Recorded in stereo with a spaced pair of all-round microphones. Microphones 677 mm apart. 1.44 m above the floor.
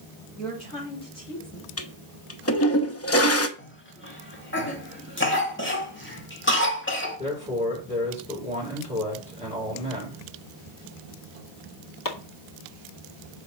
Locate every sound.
0.4 s a woman speaking: 10° left (ahead or behind), 6 m
1.8 s a toilet flushing: 20° left (ahead or behind), 0.9 m
3.6 s a cough: 15° left (ahead or behind), 2.5 m
7.2 s a man speaking: 5° right (ahead or behind), 4.5 m
12.1 s chopping: 30° left (ahead or behind), 1.5 m